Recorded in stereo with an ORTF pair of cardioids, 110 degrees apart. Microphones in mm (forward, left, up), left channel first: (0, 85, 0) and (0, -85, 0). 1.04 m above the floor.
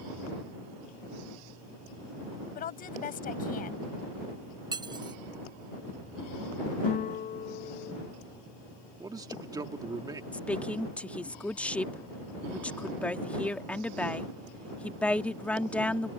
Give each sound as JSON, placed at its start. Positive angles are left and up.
{"t": 2.5, "sound": "a woman speaking", "azimuth_deg": 55}
{"t": 4.7, "sound": "cutlery clinking", "azimuth_deg": -25}
{"t": 6.8, "sound": "a guitar", "azimuth_deg": 50}
{"t": 9.0, "sound": "a man speaking", "azimuth_deg": -25}
{"t": 10.3, "sound": "a woman speaking", "azimuth_deg": 10}